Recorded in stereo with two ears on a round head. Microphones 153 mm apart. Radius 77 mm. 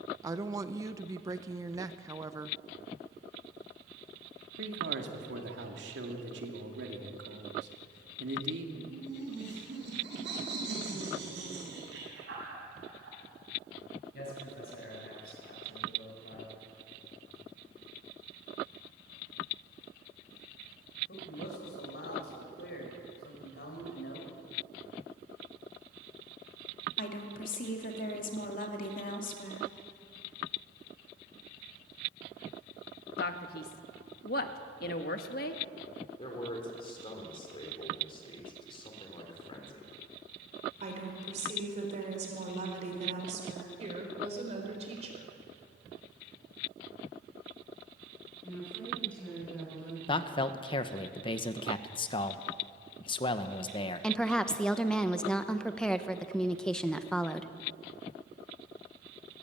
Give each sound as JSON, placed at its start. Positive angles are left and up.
{"t": 0.2, "sound": "a woman speaking", "side_deg": -20, "distance_m": 0.6}
{"t": 4.6, "sound": "a man speaking", "side_deg": -75, "distance_m": 3.0}
{"t": 8.8, "sound": "laughter", "side_deg": -75, "distance_m": 7.5}
{"t": 14.1, "sound": "a man speaking", "side_deg": 60, "distance_m": 7.5}
{"t": 21.1, "sound": "a man speaking", "side_deg": 65, "distance_m": 5.5}
{"t": 27.0, "sound": "a woman speaking", "side_deg": 50, "distance_m": 2.5}
{"t": 33.2, "sound": "a man speaking", "side_deg": 60, "distance_m": 1.4}
{"t": 36.2, "sound": "a man speaking", "side_deg": 30, "distance_m": 3.5}
{"t": 40.8, "sound": "a woman speaking", "side_deg": -40, "distance_m": 4.5}
{"t": 43.8, "sound": "a woman speaking", "side_deg": -40, "distance_m": 4.0}
{"t": 48.4, "sound": "a woman speaking", "side_deg": 5, "distance_m": 9.0}
{"t": 50.1, "sound": "a man speaking", "side_deg": 30, "distance_m": 0.9}
{"t": 54.0, "sound": "a woman speaking", "side_deg": 5, "distance_m": 0.7}